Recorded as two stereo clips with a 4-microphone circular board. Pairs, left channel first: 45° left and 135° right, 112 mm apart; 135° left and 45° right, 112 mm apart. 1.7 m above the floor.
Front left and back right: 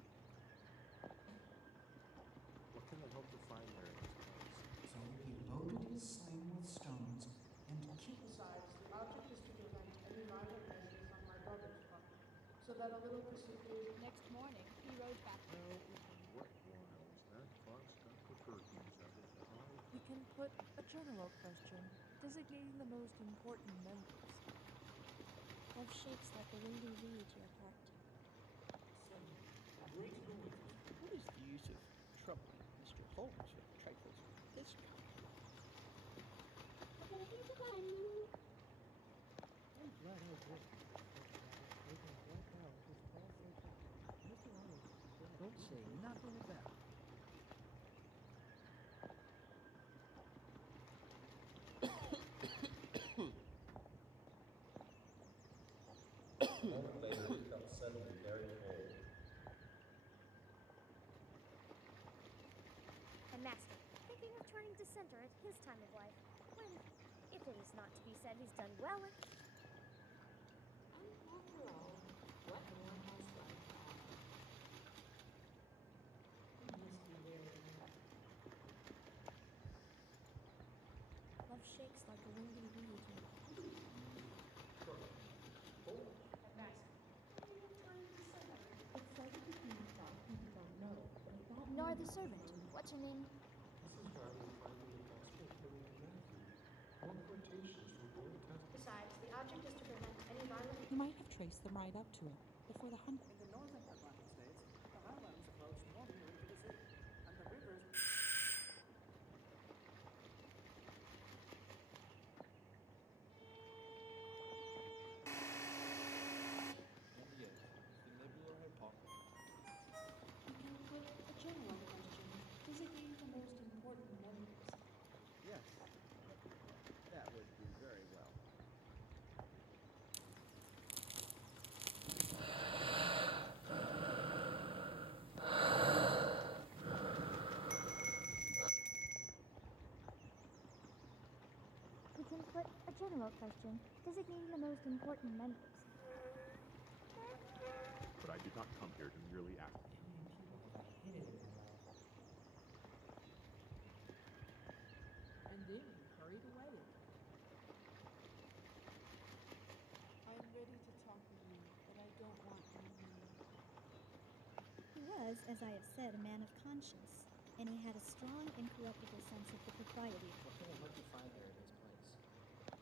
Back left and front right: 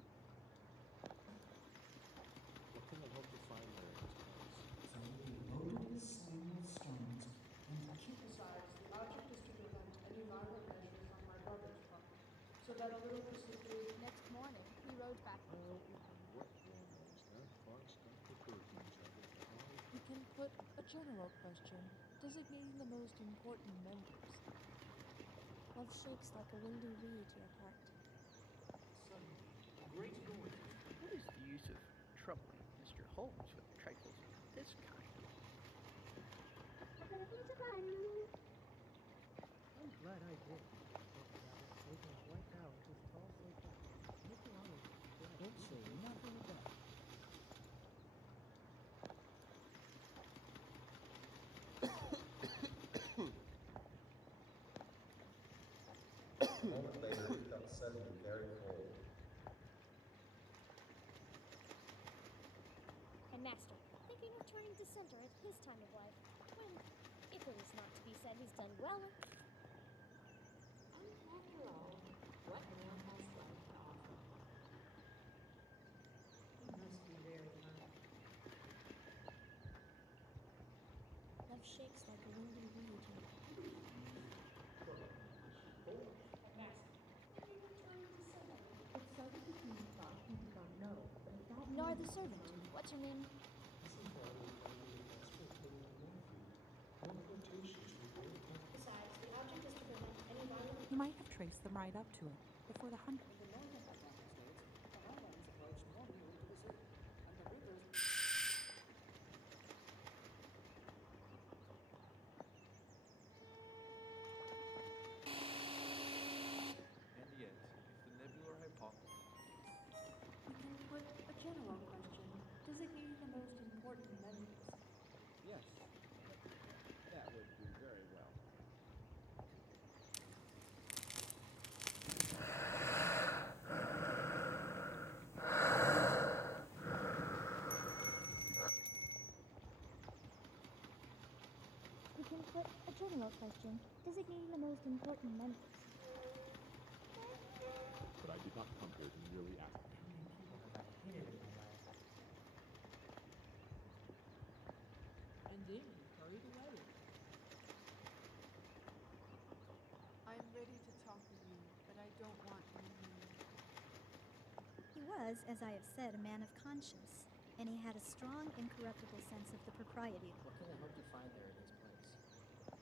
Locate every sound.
1.3 s a snare drum: 105° right, 7 m
2.7 s a man speaking: 15° right, 1.8 m
4.9 s a woman speaking: 135° left, 9.5 m
8.2 s a woman speaking: 175° left, 7.5 m
14.0 s a woman speaking: 170° right, 0.7 m
15.5 s a man speaking: 115° left, 2.0 m
19.9 s a woman speaking: 160° left, 0.6 m
25.8 s a woman speaking: 165° right, 0.6 m
28.9 s a man speaking: 55° left, 6.5 m
31.0 s a man speaking: 120° right, 0.7 m
37.0 s singing: 75° left, 0.6 m
39.8 s a man speaking: 125° right, 1.0 m
45.4 s a man speaking: 145° left, 1.2 m
51.8 s a cough: 95° right, 0.6 m
56.6 s a man speaking: 170° right, 8.5 m
63.3 s a woman speaking: 160° left, 0.6 m
69.2 s chewing: 30° left, 0.6 m
70.9 s a woman speaking: straight ahead, 6.5 m
76.6 s a woman speaking: 55° left, 7.5 m
81.5 s a woman speaking: 65° right, 2 m
83.5 s a man speaking: 50° right, 7.5 m
86.4 s a woman speaking: 75° right, 9.5 m
88.9 s a woman speaking: 100° right, 4 m
91.7 s a woman speaking: 95° left, 1.3 m
93.8 s a man speaking: 150° left, 7.5 m
98.7 s a woman speaking: 35° right, 7.5 m
100.9 s a woman speaking: 30° left, 0.8 m
103.3 s a man speaking: 155° left, 4 m
107.9 s a doorbell: 60° left, 0.6 m
113.3 s a violin: 100° right, 8 m
115.3 s a drill: 15° right, 2.5 m
117.2 s a man speaking: 140° right, 3 m
119.1 s a ringtone: 45° right, 6.5 m
120.5 s a woman speaking: 65° left, 4.5 m
125.4 s a man speaking: 80° right, 1.2 m
130.1 s a crack: 140° right, 1.0 m
132.0 s breathing: 160° right, 0.9 m
137.7 s a bell: 55° right, 1.1 m
142.2 s a woman speaking: 25° right, 0.7 m
145.8 s a squeak: 25° right, 1.3 m
148.2 s a man speaking: 30° right, 1.1 m
149.9 s a man speaking: 145° right, 8 m
155.5 s a woman speaking: 100° left, 2.5 m
160.3 s a woman speaking: 50° left, 1.8 m
164.9 s a woman speaking: 135° right, 0.6 m
170.4 s a man speaking: 85° left, 3.5 m